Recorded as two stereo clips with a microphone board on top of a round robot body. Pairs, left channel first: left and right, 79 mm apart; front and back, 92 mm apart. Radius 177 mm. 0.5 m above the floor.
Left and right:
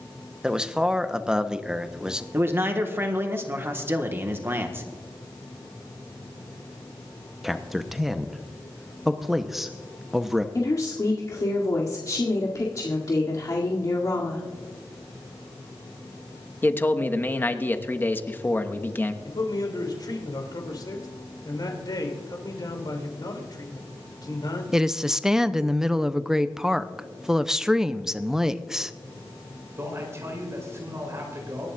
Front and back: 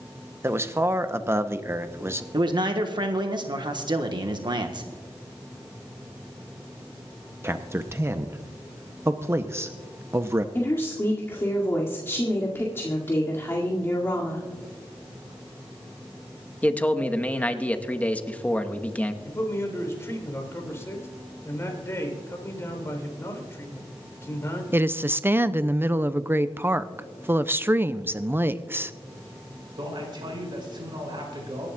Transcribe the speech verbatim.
that was far above the earth. Was, there was neither friendliness nor hostility in his glance. Chapter ten. A place of rep. In her sweet, clear voice, she made a picture of David hiding near Ramah. He had told me the main idea three days before, and we began. He put me under his treatment October sixth, and that day he cut me down by hypnotic treatment. Tonight. It is to stand in the middle of a great park, full of streams and lakes. Don't I tell you that soon I'll have to go?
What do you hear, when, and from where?
0.4 s a man speaking: 160° right, 0.9 m
2.3 s a man speaking: 150° right, 1.3 m
7.4 s a man speaking: 175° right, 0.9 m
10.6 s a woman speaking: 60° left, 2 m
16.6 s a man speaking: 60° left, 1.2 m
19.2 s a man speaking: 60° left, 3.5 m
24.7 s a woman speaking: 165° right, 0.7 m
29.8 s a man speaking: 145° right, 5 m